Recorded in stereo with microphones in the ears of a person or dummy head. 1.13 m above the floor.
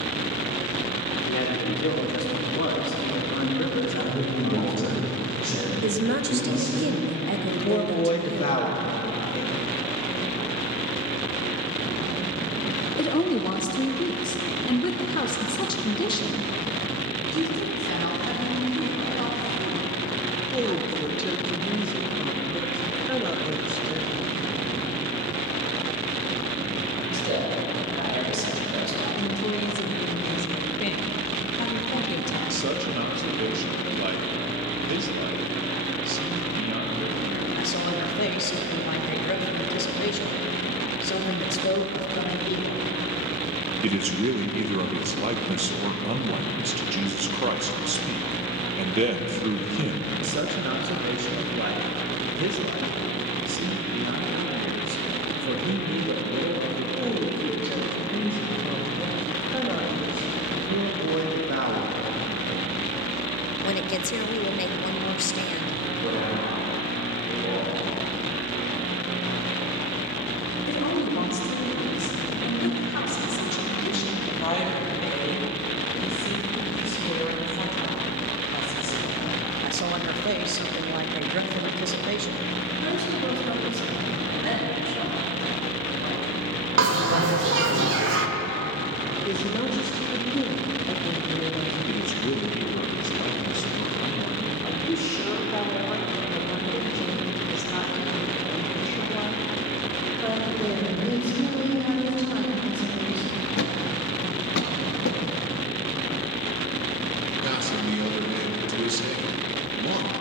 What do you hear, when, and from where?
1.1 s a man speaking: 80° left, 2.5 m
4.0 s a man speaking: 30° right (ahead or behind), 3.5 m
5.8 s a woman speaking: 60° right (ahead or behind), 0.8 m
7.5 s a man speaking: 35° left (ahead or behind), 1.6 m
13.0 s a woman speaking: 25° left (ahead or behind), 0.5 m
17.3 s a woman speaking: 80° right, 2.5 m
20.5 s a woman speaking: 10° right (ahead or behind), 0.7 m
27.1 s a man speaking: 55° right (ahead or behind), 4 m
29.2 s a woman speaking: 40° left (ahead or behind), 1.1 m
32.5 s a man speaking: 55° right (ahead or behind), 0.9 m
37.5 s a man speaking: 55° left (ahead or behind), 1.4 m
43.8 s a man speaking: 40° right (ahead or behind), 0.7 m
50.2 s a man speaking: 65° right (ahead or behind), 0.8 m
57.0 s a woman speaking: 10° right (ahead or behind), 1.7 m
60.5 s a man speaking: 65° right (ahead or behind), 0.9 m
63.6 s a woman speaking: 45° left (ahead or behind), 0.5 m
66.0 s a man speaking: 75° right (ahead or behind), 4 m
70.7 s a woman speaking: 80° left, 2.5 m
74.1 s a woman speaking: 30° left (ahead or behind), 1.8 m
79.6 s a man speaking: 55° right (ahead or behind), 0.8 m
82.8 s a woman speaking: 80° right, 4 m
86.8 s a bell: 75° right (ahead or behind), 0.8 m
89.2 s a woman speaking: 20° left (ahead or behind), 0.8 m
91.9 s a man speaking: 40° left (ahead or behind), 1.0 m
94.6 s a woman speaking: 15° left (ahead or behind), 1.5 m
100.2 s a woman speaking: 10° right (ahead or behind), 5.5 m
103.6 s a thud: 65° left (ahead or behind), 0.8 m
107.4 s a man speaking: 50° right (ahead or behind), 1.0 m